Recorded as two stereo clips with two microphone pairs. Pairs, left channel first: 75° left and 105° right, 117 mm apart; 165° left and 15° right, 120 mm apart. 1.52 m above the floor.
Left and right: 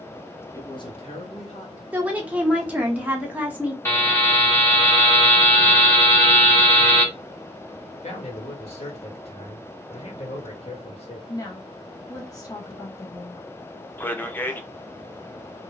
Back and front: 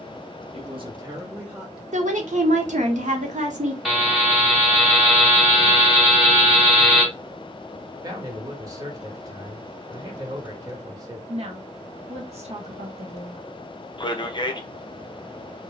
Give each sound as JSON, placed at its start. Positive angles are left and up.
{"t": 0.5, "sound": "a woman speaking", "azimuth_deg": 10, "distance_m": 0.8}
{"t": 1.9, "sound": "a woman speaking", "azimuth_deg": -25, "distance_m": 0.9}
{"t": 3.9, "sound": "a buzzer", "azimuth_deg": 65, "distance_m": 1.1}
{"t": 7.9, "sound": "a man speaking", "azimuth_deg": 45, "distance_m": 1.3}
{"t": 11.3, "sound": "a woman speaking", "azimuth_deg": 15, "distance_m": 1.1}
{"t": 14.0, "sound": "a man speaking", "azimuth_deg": 135, "distance_m": 0.5}